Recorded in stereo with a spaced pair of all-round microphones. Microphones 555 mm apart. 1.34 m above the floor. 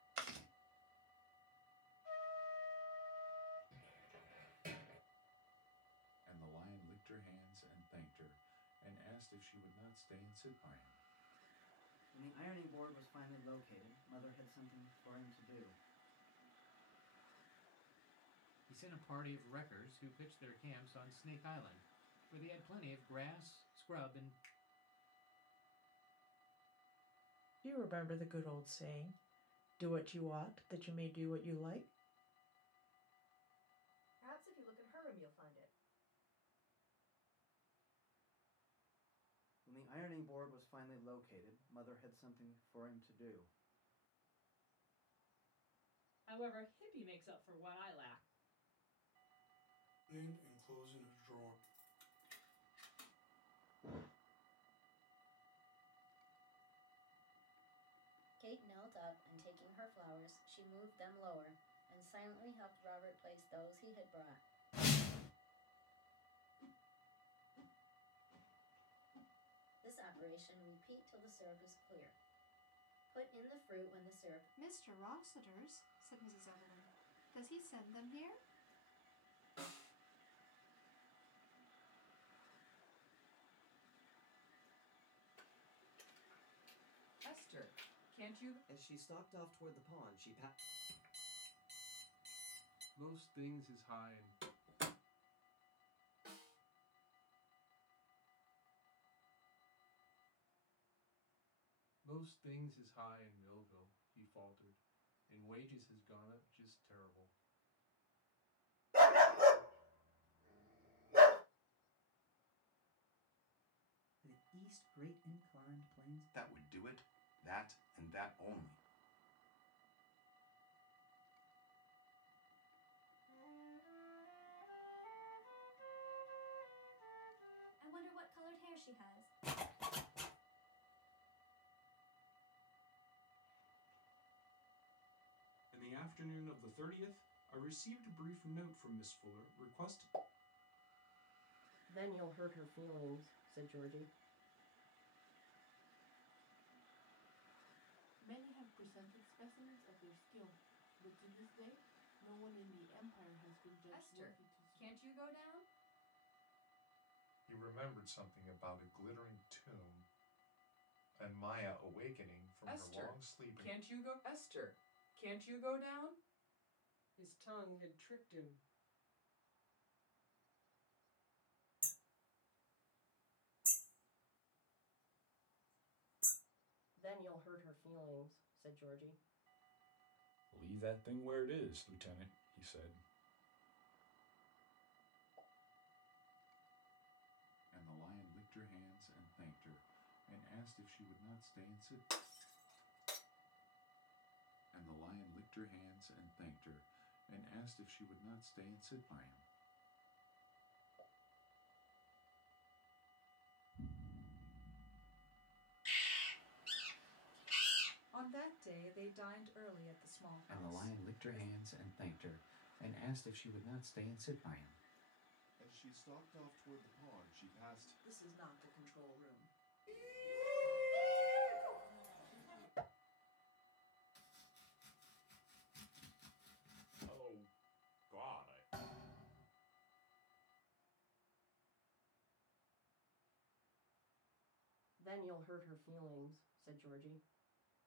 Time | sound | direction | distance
0.2 | chewing | 60° right (ahead or behind) | 0.6 m
2.0 | a trumpet | 45° left (ahead or behind) | 0.7 m
3.7 | a cupboard door | 15° right (ahead or behind) | 0.5 m
6.3 | a man speaking | 80° left | 1.2 m
12.1 | a man speaking | 25° left (ahead or behind) | 1.1 m
18.7 | a man speaking | 30° left (ahead or behind) | 0.5 m
24.4 | a finger snap | 25° left (ahead or behind) | 0.8 m
27.6 | a woman speaking | centre (ahead or behind) | 0.7 m
34.2 | a woman speaking | 50° left (ahead or behind) | 1.2 m
39.7 | a man speaking | 5° left (ahead or behind) | 0.7 m
46.3 | a woman speaking | 70° left (ahead or behind) | 1.5 m
50.1 | a drawer | 30° left (ahead or behind) | 1.5 m
51.6 | keys jangling | 70° left (ahead or behind) | 1.7 m
53.8 | a thud | 5° right (ahead or behind) | 0.7 m
58.4 | a woman speaking | 70° right (ahead or behind) | 0.8 m
64.7 | a whoosh | 65° left (ahead or behind) | 0.6 m
66.6 | a whoosh | 25° left (ahead or behind) | 0.9 m
69.8 | a woman speaking | 65° left (ahead or behind) | 1.4 m
74.6 | a woman speaking | 30° left (ahead or behind) | 0.7 m
79.6 | a snare drum | 10° left (ahead or behind) | 1.3 m
85.4 | footsteps | 30° left (ahead or behind) | 1.7 m
87.2 | a woman speaking | 40° left (ahead or behind) | 1.1 m
88.7 | a man speaking | 15° left (ahead or behind) | 0.8 m
90.6 | an alarm clock | 20° right (ahead or behind) | 0.7 m
93.0 | a man speaking | 30° right (ahead or behind) | 0.6 m
94.4 | a door slam | 20° right (ahead or behind) | 0.6 m
96.2 | a snare drum | 15° right (ahead or behind) | 1.0 m
102.0 | a man speaking | 65° left (ahead or behind) | 1.1 m
108.9 | a dog barking | 15° right (ahead or behind) | 0.8 m
114.2 | a man speaking | 20° right (ahead or behind) | 0.6 m
116.3 | a man speaking | 45° left (ahead or behind) | 0.9 m
123.3 | a flute | 55° left (ahead or behind) | 2.0 m
127.8 | a woman speaking | 35° left (ahead or behind) | 1.3 m
129.4 | a zipper | centre (ahead or behind) | 0.6 m
135.7 | a man speaking | 85° left | 1.6 m
140.1 | a pop | 30° left (ahead or behind) | 1.2 m
141.9 | a woman speaking | 20° right (ahead or behind) | 0.5 m
148.2 | a woman speaking | 40° left (ahead or behind) | 1.0 m
153.9 | a woman speaking | 80° left | 1.5 m
157.5 | a man speaking | 60° left (ahead or behind) | 1.1 m
162.7 | a woman speaking | 70° left (ahead or behind) | 1.5 m
164.2 | a woman speaking | 75° left (ahead or behind) | 1.3 m
167.2 | a woman speaking | 35° left (ahead or behind) | 1.1 m
171.8 | hammering | 10° right (ahead or behind) | 0.6 m
177.0 | a woman speaking | 75° left (ahead or behind) | 1.0 m
180.5 | a man speaking | 80° right | 0.7 m
185.4 | a pop | 55° left (ahead or behind) | 1.1 m
187.7 | a man speaking | 75° left (ahead or behind) | 1.7 m
192.1 | breaking glass | 30° left (ahead or behind) | 1.1 m
194.7 | a man speaking | 30° left (ahead or behind) | 0.6 m
201.0 | a pop | 25° right (ahead or behind) | 1.2 m
203.7 | an explosion | 55° left (ahead or behind) | 2 m
205.8 | a bird | 25° left (ahead or behind) | 1.1 m
208.1 | a woman speaking | 70° left (ahead or behind) | 1.1 m
210.5 | a man speaking | 50° left (ahead or behind) | 1.0 m
215.6 | a man speaking | 10° left (ahead or behind) | 1.0 m
218.0 | a woman speaking | 65° left (ahead or behind) | 1.2 m
219.9 | a shout | 75° left (ahead or behind) | 1.7 m
222.8 | a pop | 35° left (ahead or behind) | 0.9 m
224.2 | chopping | 20° left (ahead or behind) | 0.6 m
227.1 | a man speaking | 10° right (ahead or behind) | 0.8 m
228.7 | a thud | 50° left (ahead or behind) | 1.9 m
235.0 | a woman speaking | 65° left (ahead or behind) | 1.5 m